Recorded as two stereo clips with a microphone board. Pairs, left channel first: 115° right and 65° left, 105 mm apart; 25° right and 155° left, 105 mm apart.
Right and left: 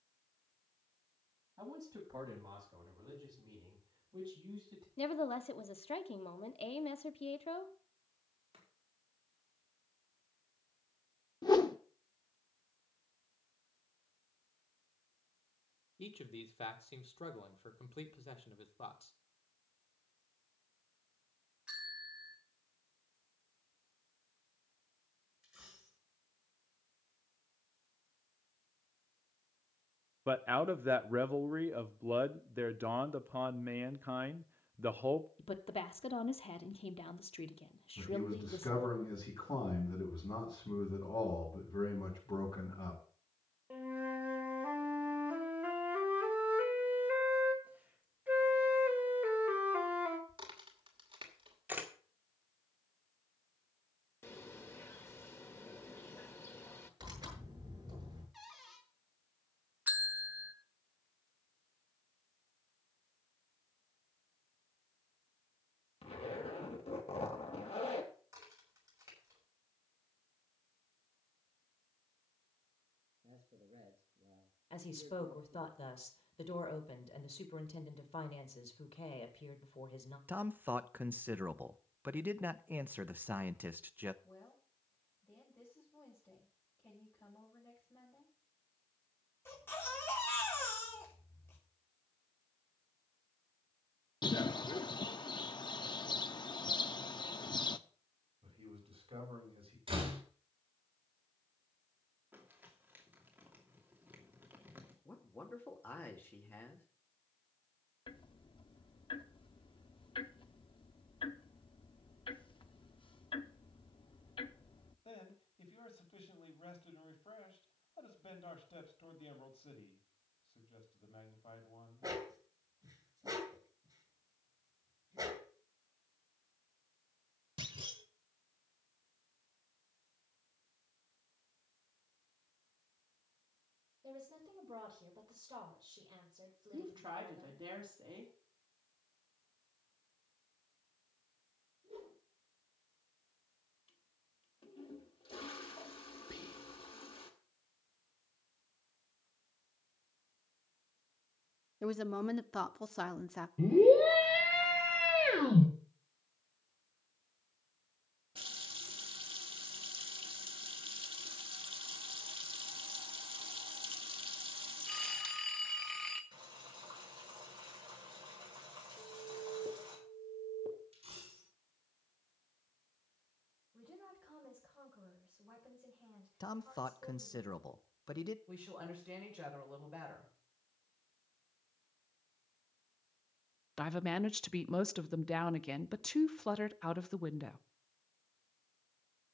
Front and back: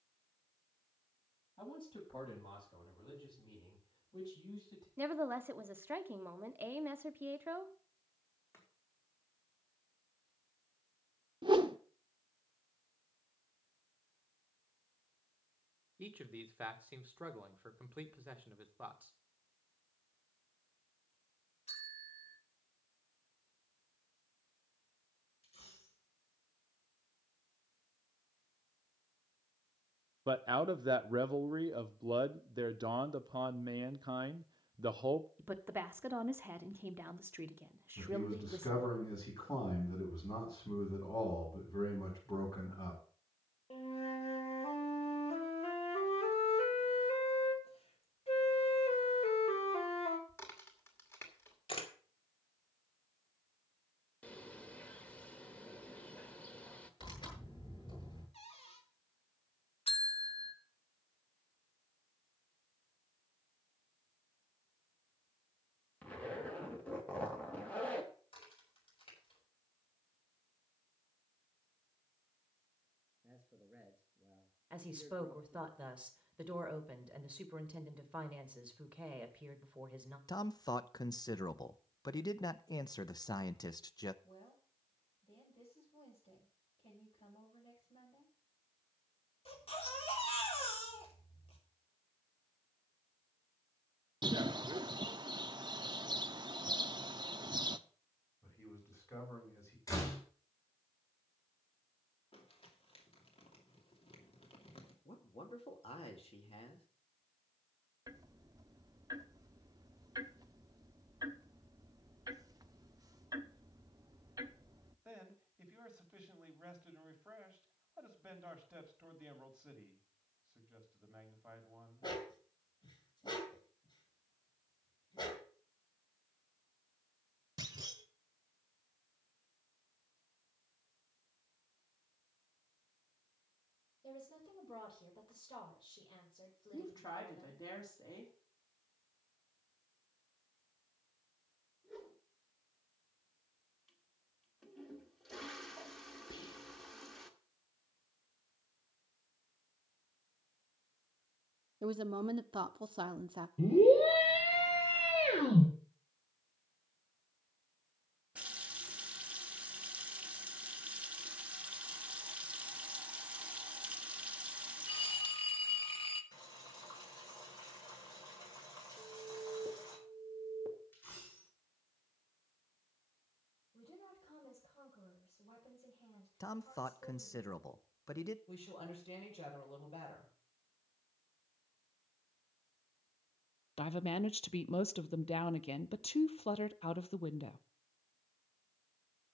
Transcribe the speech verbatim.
I once took part in Moscow in a religious meeting which used to. T- Nevertheless, it was a striking moment, eh, Messer Pietro? Each of these facts seems struggling for complete possession of his thoughts. But out of that revelry of blood there dawned upon mankind the hope. He put the basket on his head and came down the street again. He was discovering as he climbed that it was not smooth at all, but very much broken up. As for the Reds, well... As he spoke or thought thus, the door opened, and the Superintendent of Finances, Fouquet, appeared before his... No- Tom thought considerable, but he did not answer the scientist just... Well, then this is Wednesday. Can you come over next Monday? But he was discovering as he... What wonderful eyes she has. Then, if you are sufficiently rested and refreshed, let us bend our steps toward the Emerald City, suggested the Magnified One. There is nothing abroad here but the stars, she answered, flitting You've tried it, them. I dare say. There was a moment of thoughtful silence after. We do not come as conquerors, weapons in hand. Tom thought considerable, but he did... We shall understand each other a little better. I've managed to beat most of them down again, but two fluttered out of the window.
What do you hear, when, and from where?
1.6 s a man speaking: 15° left, 8 m; by 4.9 s 30° left, 7.5 m
5.0 s a woman speaking: 130° right, 1.0 m
8.5 s chopping: 45° left, 4 m
11.4 s a whoosh: 160° right, 0.8 m
16.0 s a man speaking: 130° right, 1.5 m
21.7 s a bell: 10° right, 5.5 m
25.4 s a dropped coin: 15° right, 6 m
30.3 s a man speaking: 130° left, 0.6 m
35.4 s a woman speaking: 135° right, 1.1 m
38.0 s a man speaking: 75° right, 6 m
43.7 s a flute: 5° right, 2 m
50.3 s a crack: 40° left, 2.5 m
51.7 s a camera shutter: 5° right, 2.0 m
54.2 s a bird: 80° right, 1.3 m
57.0 s tearing paper: 20° left, 8 m
58.3 s a cupboard door: 20° right, 2 m
59.9 s a bell: 5° right, 1.3 m
66.0 s a zipper: 95° right, 2.5 m
68.3 s a crack: 10° left, 7.5 m
73.2 s a man speaking: 75° left, 2.5 m
74.7 s a woman speaking: 125° right, 2 m
80.3 s a man speaking: 5° left, 0.6 m
84.2 s a woman speaking: 45° right, 6 m
89.5 s a baby crying: 45° right, 4 m
94.2 s a bird: 155° right, 0.6 m
98.4 s a man speaking: 40° left, 6.5 m
99.9 s a door slam: 35° left, 5 m
102.3 s crumpling: 5° right, 2.5 m
105.0 s a man speaking: 40° right, 3 m
108.1 s ticking: 150° right, 0.8 m
115.0 s a man speaking: 125° right, 3.5 m
122.0 s a dog barking: 20° left, 2.5 m
127.6 s a clunk: 105° left, 0.9 m
134.0 s a woman speaking: 20° left, 7 m
136.7 s a woman speaking: 25° left, 4.5 m
141.8 s a whoosh: 65° left, 6 m
143.9 s a toilet flushing: 110° right, 1.8 m
146.3 s whispering: 65° right, 1.2 m
151.8 s a woman speaking: 165° left, 0.6 m
153.6 s a scream: 35° right, 5 m
158.3 s a running tap: 80° left, 1.0 m
164.9 s a phone ringing: 25° right, 1.2 m
166.3 s boiling: 25° left, 6.5 m
169.0 s an alarm: 115° right, 3 m
170.9 s a dropped coin: 50° left, 5.5 m
173.7 s a woman speaking: 10° right, 5.5 m
176.4 s a man speaking: 75° right, 0.7 m
178.5 s a woman speaking: 10° right, 5.5 m
183.8 s a woman speaking: 25° right, 0.6 m